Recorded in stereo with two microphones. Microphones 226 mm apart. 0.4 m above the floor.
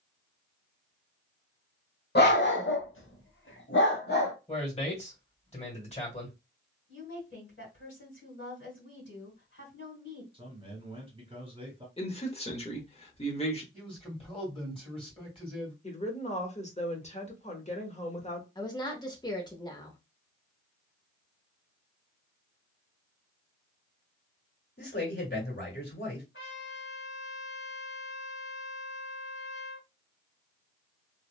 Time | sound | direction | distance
2.1 | a dog barking | 50° left (ahead or behind) | 0.8 m
4.5 | a man speaking | 30° left (ahead or behind) | 2.0 m
6.9 | a woman speaking | 60° left (ahead or behind) | 1.8 m
10.3 | a man speaking | 25° right (ahead or behind) | 1.2 m
12.0 | a man speaking | 30° left (ahead or behind) | 0.9 m
13.7 | a man speaking | 25° left (ahead or behind) | 1.7 m
15.8 | a woman speaking | 30° left (ahead or behind) | 1.0 m
18.6 | a woman speaking | 20° left (ahead or behind) | 0.8 m
24.8 | a man speaking | 50° left (ahead or behind) | 1.8 m
26.3 | a trumpet | 65° left (ahead or behind) | 1.1 m